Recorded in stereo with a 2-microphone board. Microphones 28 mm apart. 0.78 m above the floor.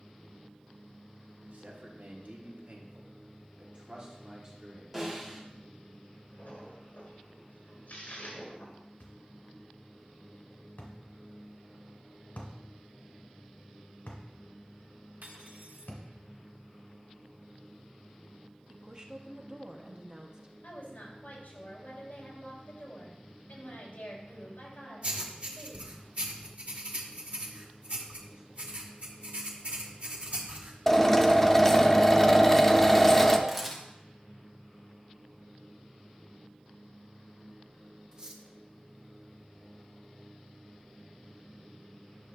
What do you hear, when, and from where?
1.5 s a man speaking: 70° right (ahead or behind), 1.7 m; by 4.8 s 20° right (ahead or behind), 1.7 m
4.9 s a snare drum: 5° right (ahead or behind), 3 m
6.4 s a splash: 75° left (ahead or behind), 4.5 m
9.0 s a thud: 75° left (ahead or behind), 1.7 m
15.2 s cutlery clinking: 80° right, 1.2 m
18.7 s a woman speaking: 40° right (ahead or behind), 1.0 m
20.6 s a woman speaking: 75° left (ahead or behind), 3.5 m
25.0 s writing: 55° right (ahead or behind), 1.3 m
30.9 s a drill: 10° left (ahead or behind), 0.6 m
33.5 s a camera shutter: 5° right (ahead or behind), 1.7 m
38.1 s cutlery clinking: 25° right (ahead or behind), 1.0 m